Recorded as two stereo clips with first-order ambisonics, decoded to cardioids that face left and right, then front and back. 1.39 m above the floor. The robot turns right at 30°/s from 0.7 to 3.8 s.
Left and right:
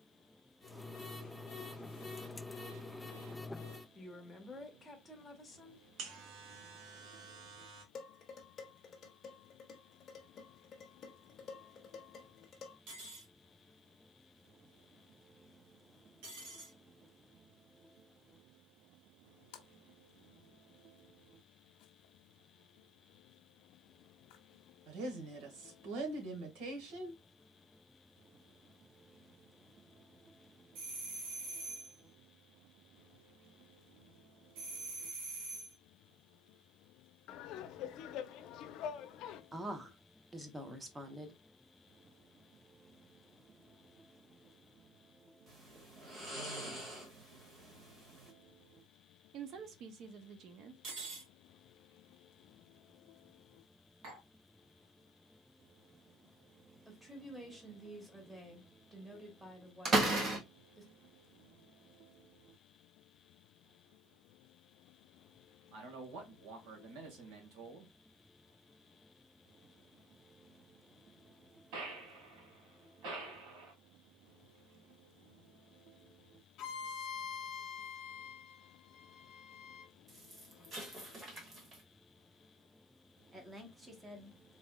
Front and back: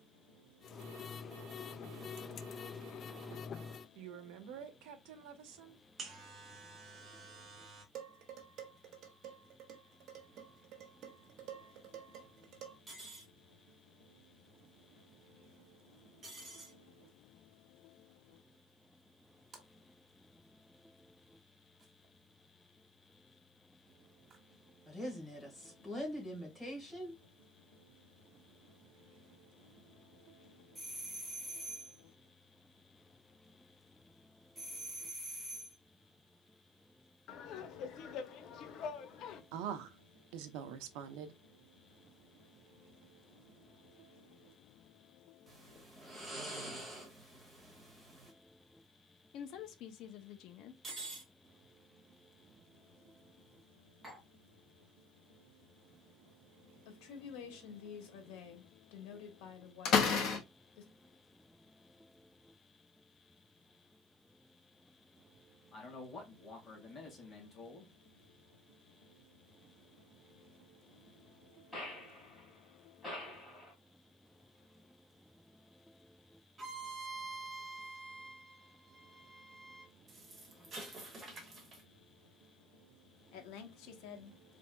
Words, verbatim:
Do you remember it, Captain Levison? But isn't it a splendid imitation? Ah, Isabel responded. In some species of the genus, of tribulation these are they, denoted by the white. The I don't know what Walker the medicine man told. At length she said,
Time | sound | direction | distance
4.0 | a woman speaking | 170° left | 1.0 m
6.0 | a buzzer | 120° right | 0.8 m
8.0 | dishes clattering | 150° left | 1.0 m
12.9 | cutlery clinking | 105° right | 1.7 m
19.5 | a splash | 120° left | 0.9 m
24.9 | a woman speaking | 90° right | 1.6 m
30.8 | a doorbell | 105° right | 1.2 m
37.3 | laughter | 50° left | 0.6 m
39.5 | a woman speaking | 170° right | 0.7 m
45.5 | snoring | 115° right | 1.2 m
49.3 | a woman speaking | 45° right | 0.6 m
50.8 | cutlery clinking | 120° right | 1.7 m
54.0 | tapping | 100° right | 2.5 m
56.9 | a woman speaking | 10° right | 1.6 m
59.9 | a door slam | 35° right | 0.9 m
65.7 | a man speaking | 75° right | 1.6 m
71.7 | a gunshot | 80° right | 2.5 m
76.6 | a violin | 110° left | 1.6 m
80.1 | an explosion | 130° right | 1.3 m
83.3 | a woman speaking | 15° right | 0.9 m